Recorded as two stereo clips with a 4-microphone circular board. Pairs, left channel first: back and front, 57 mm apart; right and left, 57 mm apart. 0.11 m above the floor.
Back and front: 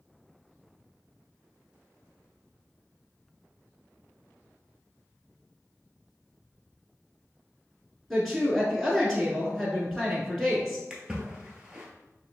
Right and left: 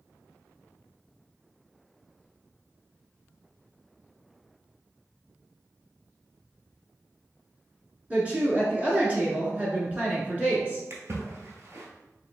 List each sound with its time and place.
8.1 s a woman speaking: 90° left, 1.2 m
10.9 s a splash: 75° left, 1.0 m